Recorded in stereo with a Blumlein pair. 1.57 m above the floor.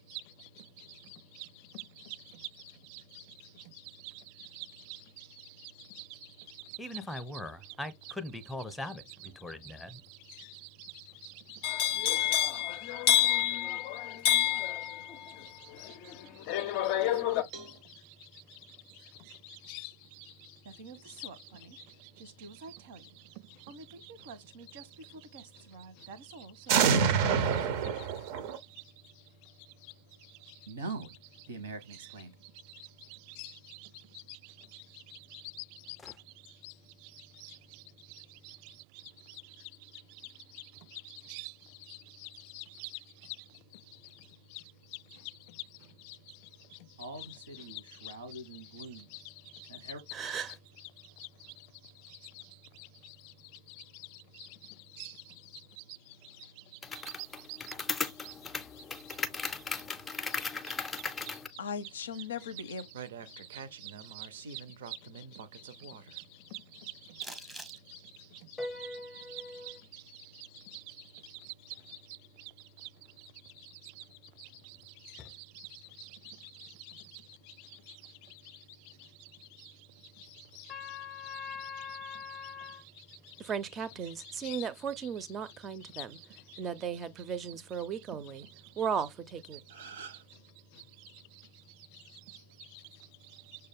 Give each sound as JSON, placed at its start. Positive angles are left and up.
{"t": 6.8, "sound": "a man speaking", "azimuth_deg": 5, "distance_m": 0.7}
{"t": 11.6, "sound": "a bell", "azimuth_deg": 45, "distance_m": 0.5}
{"t": 17.5, "sound": "a cowbell", "azimuth_deg": -30, "distance_m": 0.7}
{"t": 20.6, "sound": "a woman speaking", "azimuth_deg": -55, "distance_m": 0.7}
{"t": 26.7, "sound": "an explosion", "azimuth_deg": -50, "distance_m": 0.5}
{"t": 30.7, "sound": "a man speaking", "azimuth_deg": -65, "distance_m": 0.8}
{"t": 36.0, "sound": "a gunshot", "azimuth_deg": 15, "distance_m": 0.5}
{"t": 47.0, "sound": "a man speaking", "azimuth_deg": -70, "distance_m": 0.9}
{"t": 50.1, "sound": "a gasp", "azimuth_deg": -25, "distance_m": 0.5}
{"t": 56.8, "sound": "typing on a keyboard", "azimuth_deg": 15, "distance_m": 0.5}
{"t": 61.6, "sound": "a woman speaking", "azimuth_deg": 65, "distance_m": 0.6}
{"t": 62.9, "sound": "a man speaking", "azimuth_deg": -60, "distance_m": 0.6}
{"t": 67.2, "sound": "crumpling", "azimuth_deg": -10, "distance_m": 0.7}
{"t": 68.6, "sound": "a piano", "azimuth_deg": 10, "distance_m": 0.7}
{"t": 75.2, "sound": "a cupboard door", "azimuth_deg": 20, "distance_m": 0.6}
{"t": 80.7, "sound": "a trumpet", "azimuth_deg": 30, "distance_m": 0.7}
{"t": 83.4, "sound": "a woman speaking", "azimuth_deg": -25, "distance_m": 0.5}
{"t": 89.7, "sound": "a gasp", "azimuth_deg": -65, "distance_m": 0.8}